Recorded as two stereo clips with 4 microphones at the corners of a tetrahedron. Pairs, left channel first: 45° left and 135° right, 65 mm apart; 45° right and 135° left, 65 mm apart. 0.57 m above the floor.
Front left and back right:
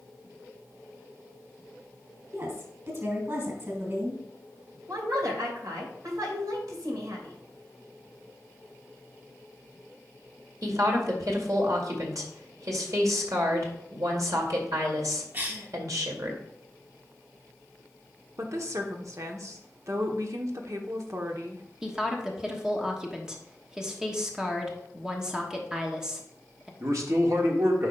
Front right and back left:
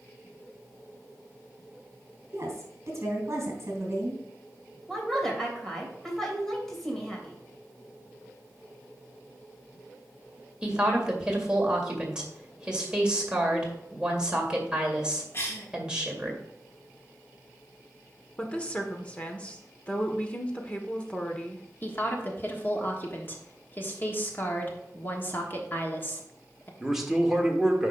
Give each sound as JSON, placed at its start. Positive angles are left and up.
{"t": 2.3, "sound": "a woman speaking", "azimuth_deg": 180, "distance_m": 3.0}
{"t": 4.9, "sound": "a woman speaking", "azimuth_deg": -130, "distance_m": 2.5}
{"t": 10.6, "sound": "a woman speaking", "azimuth_deg": -150, "distance_m": 2.0}
{"t": 15.3, "sound": "a cough", "azimuth_deg": -80, "distance_m": 1.0}
{"t": 18.4, "sound": "a woman speaking", "azimuth_deg": -110, "distance_m": 1.1}
{"t": 21.8, "sound": "a woman speaking", "azimuth_deg": -60, "distance_m": 1.2}
{"t": 26.8, "sound": "a man speaking", "azimuth_deg": -145, "distance_m": 1.4}